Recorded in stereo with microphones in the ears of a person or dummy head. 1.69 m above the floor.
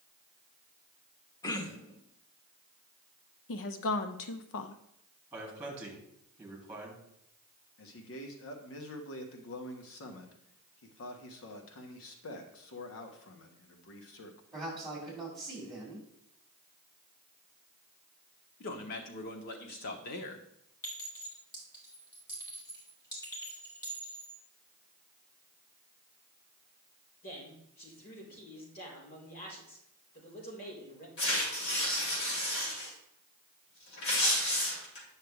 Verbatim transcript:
He has gone too far. I have plenty, he replied. As he gazed up miserably at the glowing summit, he thought he saw a tiny speck soar out from it in a brief circle. Perhaps I could not see then. You don't imagine we're going to let you stop there. Then she threw the keys down among the ashes, but the little maiden ran.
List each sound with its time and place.
1.4 s throat clearing: 25° left (ahead or behind), 0.8 m
3.5 s a woman speaking: 65° left (ahead or behind), 0.7 m
5.3 s a man speaking: 15° right (ahead or behind), 3 m
7.8 s a man speaking: 70° left (ahead or behind), 1.4 m
14.5 s a man speaking: centre (ahead or behind), 5.5 m
18.6 s a man speaking: 55° left (ahead or behind), 1.1 m
20.8 s a clink: 15° left (ahead or behind), 2 m
27.2 s a man speaking: 50° left (ahead or behind), 4 m
31.2 s tearing paper: 60° left (ahead or behind), 3.5 m